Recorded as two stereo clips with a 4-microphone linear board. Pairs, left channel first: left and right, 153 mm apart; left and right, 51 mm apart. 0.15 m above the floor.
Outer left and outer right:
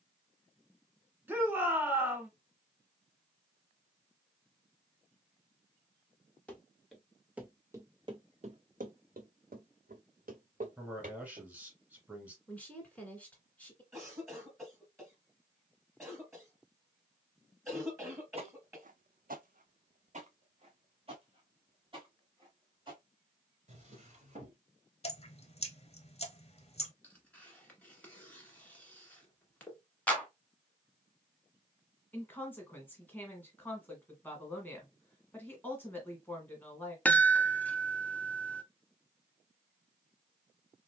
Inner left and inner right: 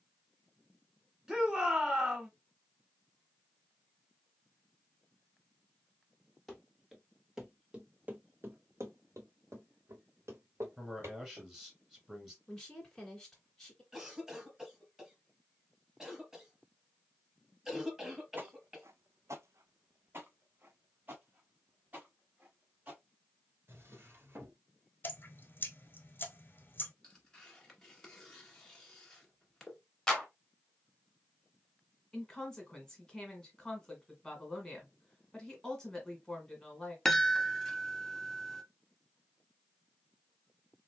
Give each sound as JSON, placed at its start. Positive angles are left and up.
{"t": 1.3, "sound": "a shout", "side_deg": -15, "distance_m": 1.4}
{"t": 6.5, "sound": "running footsteps", "side_deg": 10, "distance_m": 1.2}
{"t": 10.8, "sound": "a man speaking", "side_deg": -10, "distance_m": 1.8}
{"t": 12.5, "sound": "a woman speaking", "side_deg": 10, "distance_m": 1.7}
{"t": 13.9, "sound": "a cough", "side_deg": -20, "distance_m": 2.5}
{"t": 18.4, "sound": "footsteps", "side_deg": -45, "distance_m": 0.6}
{"t": 23.7, "sound": "a drawer", "side_deg": -55, "distance_m": 1.7}
{"t": 25.0, "sound": "dripping", "side_deg": 45, "distance_m": 0.7}
{"t": 27.0, "sound": "tearing paper", "side_deg": 10, "distance_m": 1.5}
{"t": 30.1, "sound": "a clap", "side_deg": 10, "distance_m": 1.3}
{"t": 32.1, "sound": "a woman speaking", "side_deg": 15, "distance_m": 1.5}
{"t": 37.0, "sound": "a chime", "side_deg": 10, "distance_m": 0.7}